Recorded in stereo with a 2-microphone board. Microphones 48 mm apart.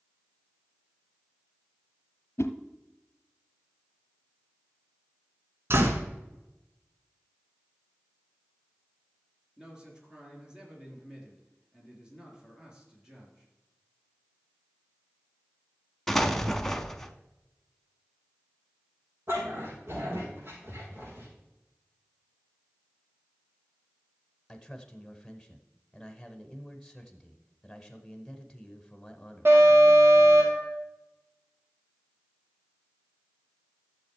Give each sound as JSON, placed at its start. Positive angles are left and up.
{"t": 2.4, "sound": "a whoosh", "side_deg": 60, "distance_m": 0.9}
{"t": 5.7, "sound": "a door slam", "side_deg": -55, "distance_m": 1.4}
{"t": 9.6, "sound": "a man speaking", "side_deg": -15, "distance_m": 4.0}
{"t": 16.1, "sound": "an explosion", "side_deg": 10, "distance_m": 0.8}
{"t": 19.3, "sound": "a dog barking", "side_deg": -50, "distance_m": 5.5}
{"t": 24.5, "sound": "a man speaking", "side_deg": 5, "distance_m": 1.1}
{"t": 29.4, "sound": "an alarm", "side_deg": -55, "distance_m": 6.0}